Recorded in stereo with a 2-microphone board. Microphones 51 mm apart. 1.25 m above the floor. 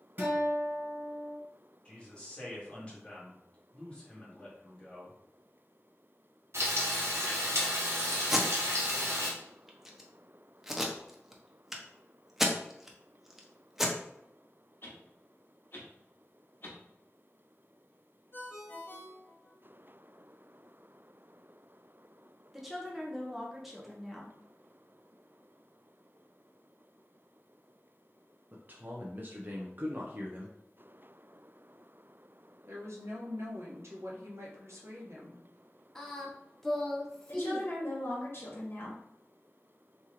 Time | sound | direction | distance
0.2 | a guitar | 45° right (ahead or behind) | 2 m
1.9 | a man speaking | 20° left (ahead or behind) | 1.8 m
6.5 | frying | 65° right (ahead or behind) | 1.2 m
8.3 | tape being pulled | 5° right (ahead or behind) | 0.6 m
14.8 | a whoosh | 50° left (ahead or behind) | 1.1 m
18.3 | a ringtone | 60° left (ahead or behind) | 1.0 m
22.5 | a woman speaking | 5° right (ahead or behind) | 1.0 m
28.5 | a man speaking | 40° right (ahead or behind) | 0.6 m
32.7 | a woman speaking | 65° right (ahead or behind) | 1.1 m
36.0 | singing | 10° left (ahead or behind) | 0.7 m
37.3 | a woman speaking | 55° left (ahead or behind) | 1.3 m